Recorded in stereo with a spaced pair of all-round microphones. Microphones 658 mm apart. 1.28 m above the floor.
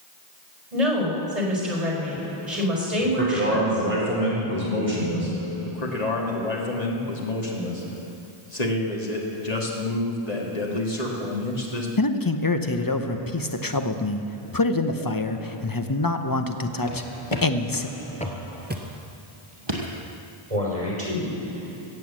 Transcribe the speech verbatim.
"No," said Mister Redmain. "She must The stay where crooked she arm of the is." rifleman was motionless. The crooked arm of the rifleman was motionless, save as it just moved that deadly circle an inch this... Then I became irritated over a piece that troubled me, put it in the fire, and have not wanted to touch anything. four thirty-two.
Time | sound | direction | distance
0.7 | a woman speaking | 65° right (ahead or behind) | 4.5 m
3.0 | a man speaking | 15° right (ahead or behind) | 5 m
5.6 | a man speaking | 80° left | 2.5 m
12.0 | a man speaking | 30° left (ahead or behind) | 0.9 m
16.9 | footsteps | 55° left (ahead or behind) | 2.5 m
20.5 | a man speaking | 60° right (ahead or behind) | 5.5 m